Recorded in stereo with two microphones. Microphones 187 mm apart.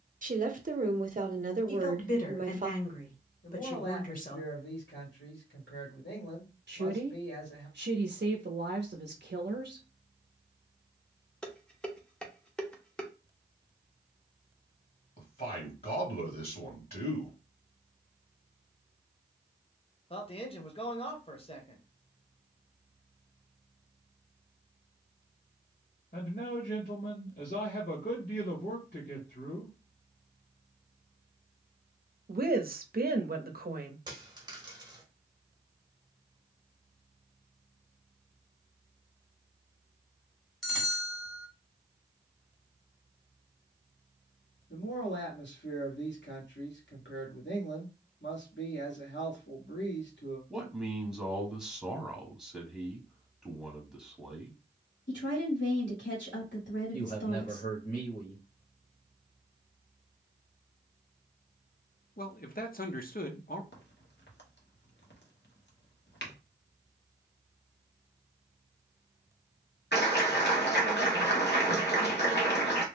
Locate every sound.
0.2 s a woman speaking: 45° right (ahead or behind), 0.7 m
1.7 s a woman speaking: 45° left (ahead or behind), 1.0 m
3.4 s a man speaking: 80° left, 1.6 m
6.7 s a woman speaking: 65° right (ahead or behind), 0.5 m
11.4 s dishes clattering: 5° left (ahead or behind), 0.6 m
15.2 s a man speaking: 55° left (ahead or behind), 1.4 m
20.1 s a man speaking: 30° left (ahead or behind), 0.8 m
26.1 s a man speaking: 60° left (ahead or behind), 1.2 m
32.3 s a woman speaking: 55° right (ahead or behind), 0.6 m
34.1 s a dropped coin: 25° right (ahead or behind), 0.9 m
40.6 s a bell: centre (ahead or behind), 1.3 m
44.7 s a man speaking: 75° left (ahead or behind), 1.2 m
50.5 s a man speaking: centre (ahead or behind), 0.7 m
55.1 s a woman speaking: 80° left, 1.6 m
56.9 s a man speaking: 50° left (ahead or behind), 1.3 m
62.2 s a man speaking: 50° left (ahead or behind), 0.6 m
63.7 s a crack: 70° left (ahead or behind), 0.8 m
69.9 s a clap: 65° left (ahead or behind), 1.1 m